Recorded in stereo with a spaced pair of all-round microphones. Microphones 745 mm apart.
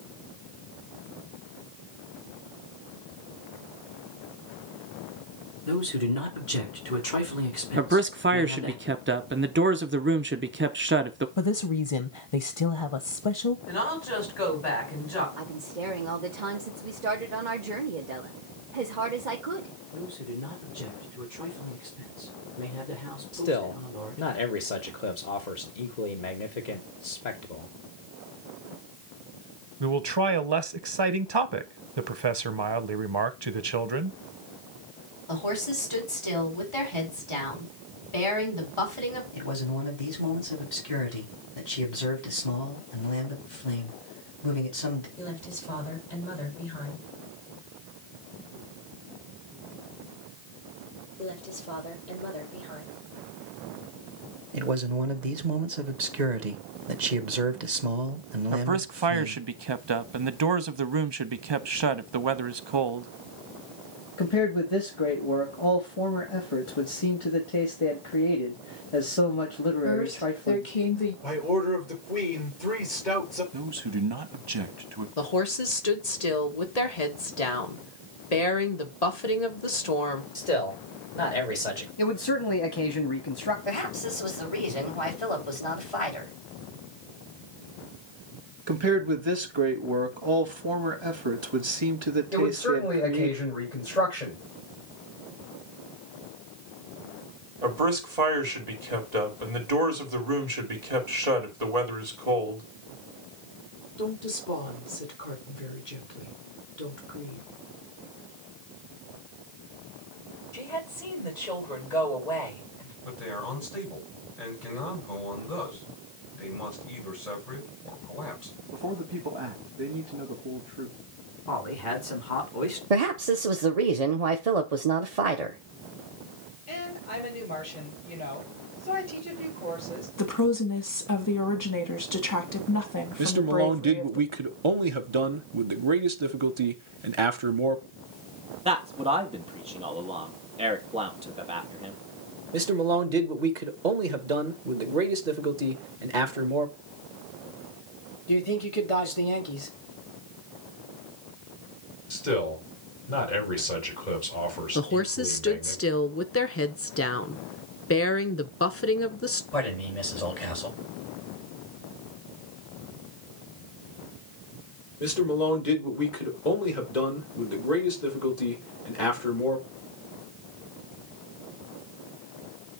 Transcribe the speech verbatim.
Those who do not object to a trifling expense... A brisk fire should be kept up, and the doors of the room should be kept shut if the... For this reason, they still have a special... And I'll just go back and jump. I've been staring all the time since we started on our journey, Adela. As hard as I could. Those who do not object to a trifling expense may have the house... Still, on not every such eclipse offers an equally magnificent spectacle. We will try a less exciting topic, the professor mildly remarked to the children. The horses stood still with their heads down, bearing the buffeting of... It was in one of these moments of obscurity that she observed a small and lambent flame moving at some... He left his father and mother behind. He left his father and mother behind. It was in one of these moments of obscurity that she observed a small and lambent... A brisk fire flame. Should be kept up, and the doors of the room should be kept shut if the weather is cold. Compared with this great work, all former efforts would seem to the taste they had created as so much literary trifling. There came the... By order of the Queen, three stouts of... Those who do not object to it. The horses stood still with their heads down, bearing the buffeting of the storm. Still, not every such... It would certainly occasion reconstruction. Perhaps this was the reason why Philip was not a fighter. Compared with this great work, all former efforts would seem to the taste... It would certainly occasion reconstruction. A brisk fire should be kept up, and the doors of the room should be kept shut if the weather is cold. Don't despond, said Carton very gently. Don't grieve. She had seen the children go away. But they are unstable, and cannot go on thus. They must either separate or collapse. Before the people act, they need to know the whole truth. Polly had some hot oysters. Perhaps this was the reason why Philip was not a fighter. And I'm a new Martian, you know, so I teach a few courses. The prosiness of the originators detracted nothing from Mister Malone did what we could only have done with the greatest difficulty, and after more... That's what I've been preaching all along. Eric Blount took up after him. Mister Malone did what we could only have done with the greatest difficulty, and after more... Do you think you could dodge the Yankees? Still, not every such eclipse offers... The horses stood magnet. still with their heads down, bearing the buffeting of the... Pardon me, Missus Oldcastle. Mister Malone did what we could only have done with the greatest difficulty, and after more...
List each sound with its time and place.
5.7 s a man speaking: 80° left, 3.5 m
7.8 s a man speaking: 20° right (ahead or behind), 0.6 m
11.4 s a woman speaking: 40° left (ahead or behind), 0.6 m
13.7 s a woman speaking: 65° left (ahead or behind), 6.5 m
15.4 s a woman speaking: 70° right (ahead or behind), 1.4 m
19.9 s a man speaking: 80° left, 4 m
23.3 s a man speaking: 70° left (ahead or behind), 1.1 m
29.8 s a man speaking: 35° right (ahead or behind), 0.8 m
35.3 s a woman speaking: 40° left (ahead or behind), 3.5 m
39.3 s a man speaking: 75° left (ahead or behind), 3.5 m
45.2 s a woman speaking: 65° left (ahead or behind), 6.5 m
51.2 s a woman speaking: 85° left, 6 m
54.5 s a man speaking: 70° right (ahead or behind), 1.2 m
58.5 s a man speaking: 40° right (ahead or behind), 0.5 m
64.2 s a man speaking: 40° left (ahead or behind), 1.3 m
69.8 s a woman speaking: 70° left (ahead or behind), 2.5 m
71.2 s a man speaking: 85° left, 4.5 m
73.5 s a man speaking: 35° right (ahead or behind), 1.1 m
75.2 s a woman speaking: 55° left (ahead or behind), 1.4 m
80.3 s a man speaking: 60° left (ahead or behind), 3.5 m
82.0 s a man speaking: 35° left (ahead or behind), 0.9 m
83.7 s a woman speaking: 45° left (ahead or behind), 3.5 m
88.7 s a man speaking: 35° right (ahead or behind), 1.6 m
92.3 s a man speaking: 65° left (ahead or behind), 6 m
97.6 s a man speaking: 60° right (ahead or behind), 2.5 m
104.0 s a woman speaking: 80° left, 3.5 m
110.5 s a woman speaking: 65° left (ahead or behind), 4.5 m
113.0 s a man speaking: 60° left (ahead or behind), 6 m
118.7 s a man speaking: 35° right (ahead or behind), 1.3 m
121.5 s a man speaking: 85° left, 2.5 m
122.9 s a woman speaking: 55° right (ahead or behind), 0.8 m
126.7 s a woman speaking: 85° left, 6 m
130.2 s a woman speaking: 25° left (ahead or behind), 1.4 m
133.2 s a man speaking: 40° right (ahead or behind), 0.9 m
138.7 s a man speaking: 10° right (ahead or behind), 1.6 m
142.5 s a man speaking: 75° right (ahead or behind), 1.3 m
148.3 s a man speaking: 45° left (ahead or behind), 2 m
152.1 s a man speaking: 75° left (ahead or behind), 3.5 m
154.8 s a woman speaking: 20° left (ahead or behind), 0.5 m
159.5 s a man speaking: 65° left (ahead or behind), 6 m
165.0 s a man speaking: 70° left (ahead or behind), 2.5 m